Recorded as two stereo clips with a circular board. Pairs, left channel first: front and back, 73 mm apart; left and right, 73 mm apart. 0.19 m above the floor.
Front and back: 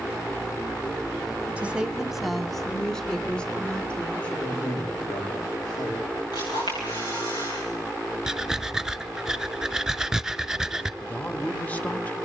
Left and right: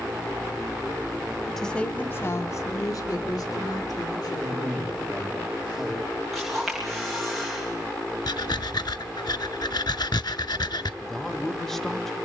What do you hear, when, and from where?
1.6 s a woman speaking: 165° left, 1.0 m; by 5.0 s 70° left, 3 m
4.3 s a man speaking: 10° right, 8.5 m
6.3 s a camera shutter: straight ahead, 8.5 m
8.3 s breathing: 100° left, 0.6 m
11.0 s a man speaking: 10° left, 1.0 m